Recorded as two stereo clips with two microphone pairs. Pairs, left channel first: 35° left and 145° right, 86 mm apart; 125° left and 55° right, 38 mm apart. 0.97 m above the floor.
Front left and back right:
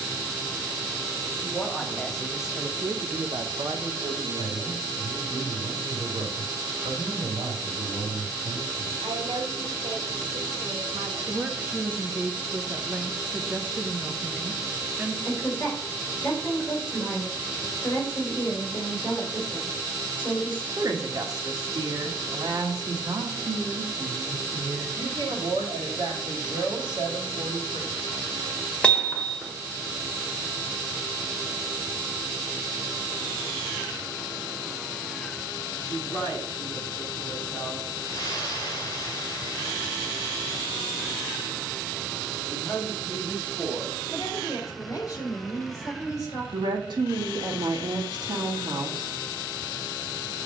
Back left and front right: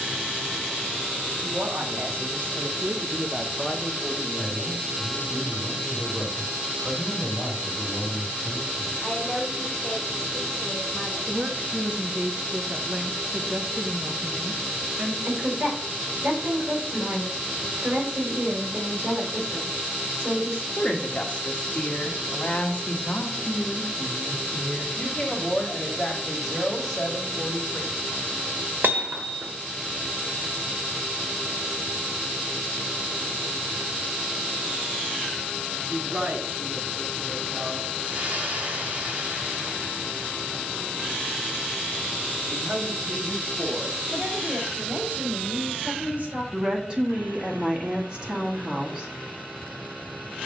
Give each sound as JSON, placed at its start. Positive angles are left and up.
{"t": 1.4, "sound": "a woman speaking", "azimuth_deg": -40, "distance_m": 1.4}
{"t": 4.4, "sound": "a man speaking", "azimuth_deg": -150, "distance_m": 2.0}
{"t": 9.0, "sound": "a woman speaking", "azimuth_deg": -155, "distance_m": 2.0}
{"t": 11.3, "sound": "a woman speaking", "azimuth_deg": -85, "distance_m": 0.9}
{"t": 15.2, "sound": "a woman speaking", "azimuth_deg": -30, "distance_m": 3.5}
{"t": 20.8, "sound": "a woman speaking", "azimuth_deg": 175, "distance_m": 1.3}
{"t": 25.0, "sound": "a woman speaking", "azimuth_deg": -145, "distance_m": 2.0}
{"t": 28.8, "sound": "hammering", "azimuth_deg": -40, "distance_m": 1.4}
{"t": 35.8, "sound": "a woman speaking", "azimuth_deg": -20, "distance_m": 4.0}
{"t": 38.0, "sound": "a splash", "azimuth_deg": -15, "distance_m": 2.5}
{"t": 42.5, "sound": "a man speaking", "azimuth_deg": -45, "distance_m": 3.0}
{"t": 44.1, "sound": "a woman speaking", "azimuth_deg": -15, "distance_m": 3.5}
{"t": 46.5, "sound": "a woman speaking", "azimuth_deg": -120, "distance_m": 1.6}